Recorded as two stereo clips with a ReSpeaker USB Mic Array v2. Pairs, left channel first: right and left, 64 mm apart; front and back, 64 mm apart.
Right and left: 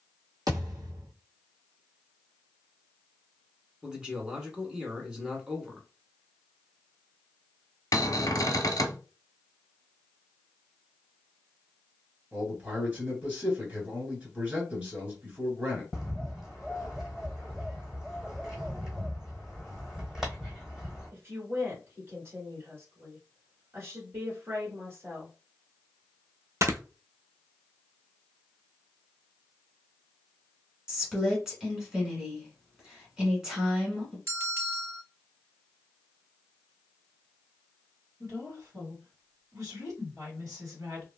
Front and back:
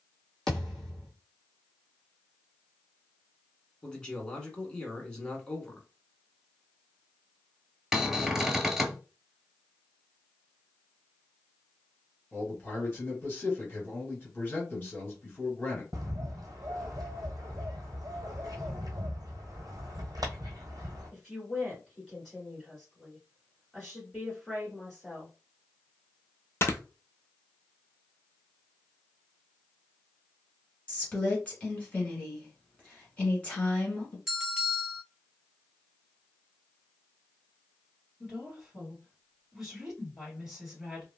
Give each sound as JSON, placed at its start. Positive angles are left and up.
{"t": 0.5, "sound": "a thud", "azimuth_deg": 85, "distance_m": 1.3}
{"t": 3.8, "sound": "a man speaking", "azimuth_deg": 45, "distance_m": 1.0}
{"t": 7.9, "sound": "a cupboard door", "azimuth_deg": -95, "distance_m": 0.7}
{"t": 12.3, "sound": "a man speaking", "azimuth_deg": 50, "distance_m": 2.0}
{"t": 15.9, "sound": "a bird", "azimuth_deg": 170, "distance_m": 1.1}
{"t": 21.1, "sound": "a woman speaking", "azimuth_deg": 85, "distance_m": 2.0}
{"t": 26.6, "sound": "snoring", "azimuth_deg": 50, "distance_m": 0.7}
{"t": 30.9, "sound": "a woman speaking", "azimuth_deg": 30, "distance_m": 1.4}
{"t": 34.3, "sound": "a bell", "azimuth_deg": 105, "distance_m": 2.0}
{"t": 38.2, "sound": "a woman speaking", "azimuth_deg": 105, "distance_m": 2.0}